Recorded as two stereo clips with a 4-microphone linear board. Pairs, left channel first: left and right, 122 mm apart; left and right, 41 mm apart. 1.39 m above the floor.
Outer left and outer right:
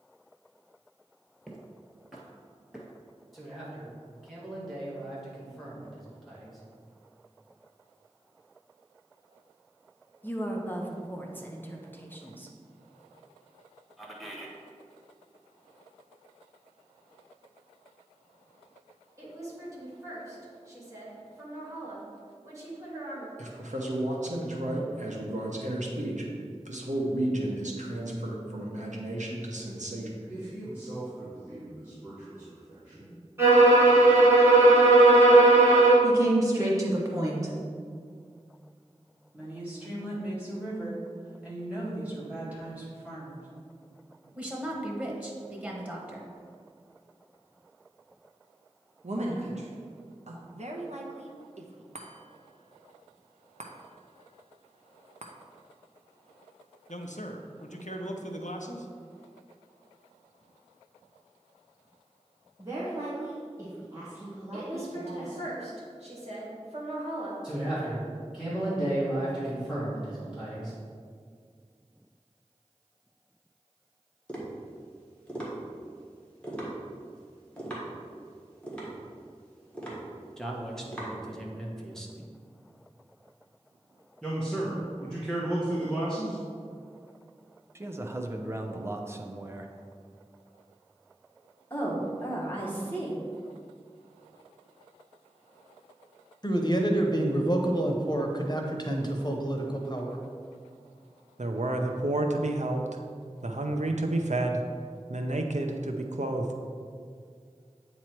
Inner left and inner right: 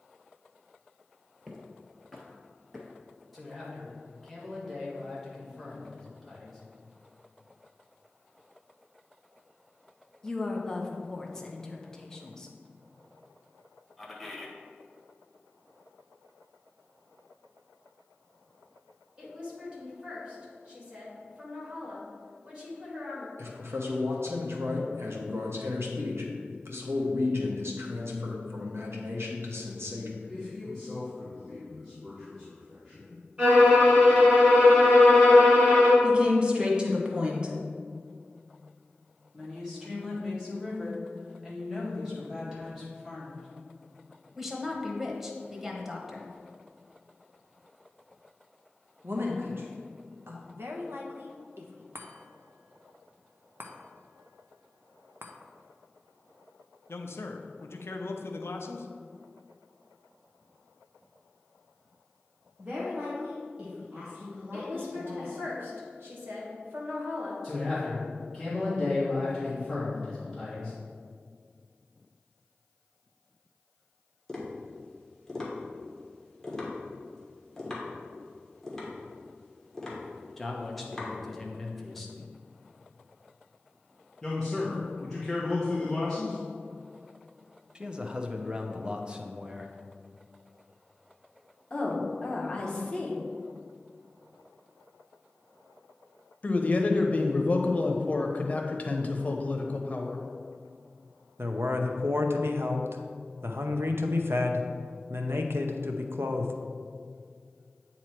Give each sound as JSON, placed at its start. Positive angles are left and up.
{"t": 1.5, "sound": "footsteps", "side_deg": 0, "distance_m": 1.4}
{"t": 3.3, "sound": "a man speaking", "side_deg": 0, "distance_m": 2.0}
{"t": 10.2, "sound": "a woman speaking", "side_deg": 15, "distance_m": 0.7}
{"t": 14.0, "sound": "a man speaking", "side_deg": 0, "distance_m": 0.8}
{"t": 19.2, "sound": "a woman speaking", "side_deg": -25, "distance_m": 2.0}
{"t": 23.4, "sound": "a man speaking", "side_deg": -85, "distance_m": 1.1}
{"t": 30.2, "sound": "a man speaking", "side_deg": -10, "distance_m": 2.0}
{"t": 33.4, "sound": "a violin", "side_deg": -20, "distance_m": 2.5}
{"t": 36.0, "sound": "a woman speaking", "side_deg": -25, "distance_m": 1.3}
{"t": 39.3, "sound": "a woman speaking", "side_deg": -10, "distance_m": 2.0}
{"t": 44.4, "sound": "a woman speaking", "side_deg": -10, "distance_m": 0.9}
{"t": 49.0, "sound": "a woman speaking", "side_deg": -65, "distance_m": 0.9}
{"t": 50.5, "sound": "a woman speaking", "side_deg": -65, "distance_m": 1.0}
{"t": 52.0, "sound": "a chime", "side_deg": -70, "distance_m": 0.6}
{"t": 56.9, "sound": "a man speaking", "side_deg": 85, "distance_m": 0.6}
{"t": 62.6, "sound": "a woman speaking", "side_deg": -25, "distance_m": 1.2}
{"t": 64.5, "sound": "a woman speaking", "side_deg": -60, "distance_m": 2.0}
{"t": 67.4, "sound": "a man speaking", "side_deg": -5, "distance_m": 1.4}
{"t": 74.3, "sound": "tapping", "side_deg": 10, "distance_m": 1.4}
{"t": 80.4, "sound": "a man speaking", "side_deg": 5, "distance_m": 0.9}
{"t": 84.2, "sound": "a man speaking", "side_deg": 5, "distance_m": 0.9}
{"t": 87.8, "sound": "a man speaking", "side_deg": -20, "distance_m": 0.5}
{"t": 91.7, "sound": "a woman speaking", "side_deg": 15, "distance_m": 1.3}
{"t": 96.4, "sound": "a man speaking", "side_deg": 35, "distance_m": 0.8}
{"t": 101.4, "sound": "a man speaking", "side_deg": -75, "distance_m": 0.6}